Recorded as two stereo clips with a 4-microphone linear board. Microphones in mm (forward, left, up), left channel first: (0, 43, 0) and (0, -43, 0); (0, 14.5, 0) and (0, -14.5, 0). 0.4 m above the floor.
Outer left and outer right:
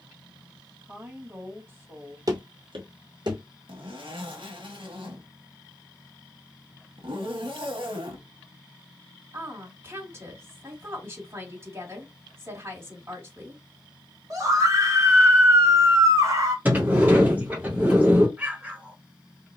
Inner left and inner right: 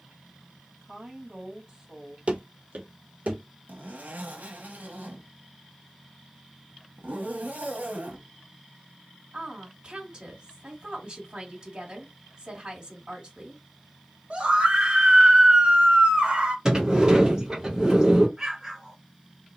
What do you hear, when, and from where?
0.8 s a woman speaking: 30° right (ahead or behind), 2 m
2.3 s running footsteps: 45° right (ahead or behind), 0.7 m; by 3.4 s 50° right (ahead or behind), 1.7 m
3.7 s a zipper: 75° right (ahead or behind), 0.8 m
9.3 s a woman speaking: 30° right (ahead or behind), 2.5 m
14.3 s a scream: 45° right (ahead or behind), 2 m
16.6 s a sliding door: 20° right (ahead or behind), 1.4 m
18.4 s an explosion: 20° right (ahead or behind), 1.3 m